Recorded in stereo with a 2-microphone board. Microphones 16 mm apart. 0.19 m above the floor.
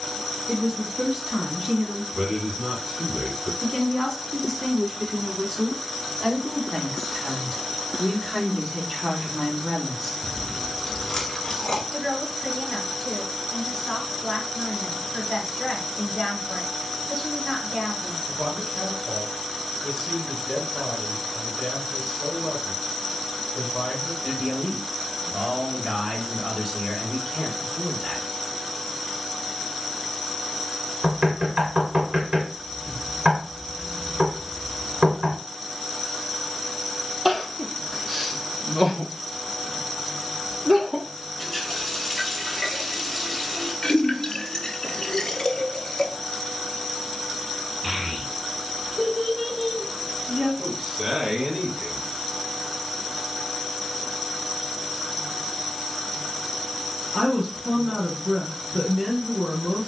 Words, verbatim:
It was the first time she had... But it is not too late for... Can we ask to distinguish between a whistle and a little thanks, Count? Will you kindly take charge of my umbrellas? The girl was pretty enough, too, in her soft black merino, her best dress, and down for it, but she was not dazzling. Upon the catapult was seen the dead body of a damsel so lovely that by her... There'd be a leak. All the guides and others here, and we can't afford that. No. No. Don't say anything. I was plumb out of breath, but men who are most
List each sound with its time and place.
0.5 s a woman speaking: 10° right (ahead or behind), 1.3 m
2.1 s a man speaking: 35° right (ahead or behind), 1.3 m
3.6 s a woman speaking: 10° left (ahead or behind), 1.1 m
6.7 s a woman speaking: 15° left (ahead or behind), 1.0 m
10.2 s chewing: 35° left (ahead or behind), 1.0 m
11.9 s a woman speaking: 25° left (ahead or behind), 1.2 m
18.3 s a man speaking: centre (ahead or behind), 2.5 m
24.2 s a man speaking: centre (ahead or behind), 1.7 m
31.0 s knocking: 45° right (ahead or behind), 1.2 m
37.2 s crying: centre (ahead or behind), 1.0 m
41.4 s a running tap: 5° left (ahead or behind), 2.5 m
43.8 s a splash: 35° left (ahead or behind), 0.7 m
47.8 s a child speaking: 10° left (ahead or behind), 0.8 m
50.6 s a man speaking: 40° right (ahead or behind), 1.5 m
57.1 s a woman speaking: 5° right (ahead or behind), 1.3 m